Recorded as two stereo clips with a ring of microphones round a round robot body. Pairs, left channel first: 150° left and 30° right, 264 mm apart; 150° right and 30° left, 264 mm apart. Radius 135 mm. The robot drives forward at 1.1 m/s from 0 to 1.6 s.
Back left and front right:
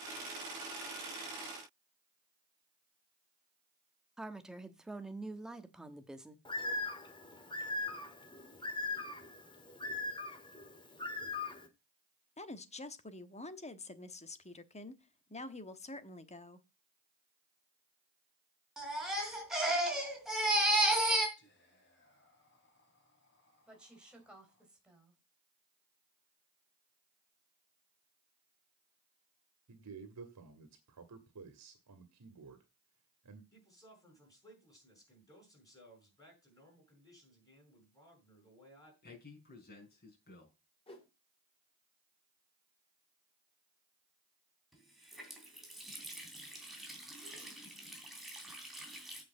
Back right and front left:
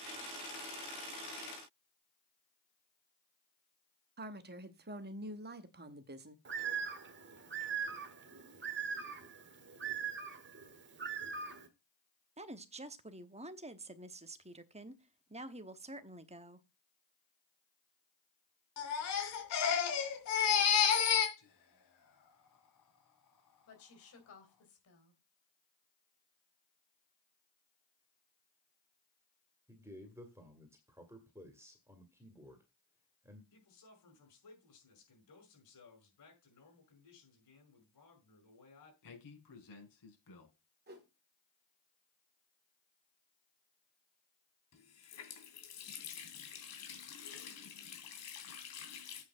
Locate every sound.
4.2 s a woman speaking: 55° left, 1.1 m
6.5 s a bird: 80° left, 1.4 m
12.4 s a woman speaking: 90° left, 1.0 m
18.8 s a baby crying: 120° right, 3 m
21.4 s whispering: 160° right, 4.5 m
23.7 s a woman speaking: 115° right, 3.5 m
29.7 s a man speaking: 50° right, 1.8 m
33.5 s a man speaking: 130° right, 6 m
39.0 s a man speaking: 155° right, 5 m
40.9 s a whoosh: 80° left, 2 m
44.7 s a running tap: 120° right, 3 m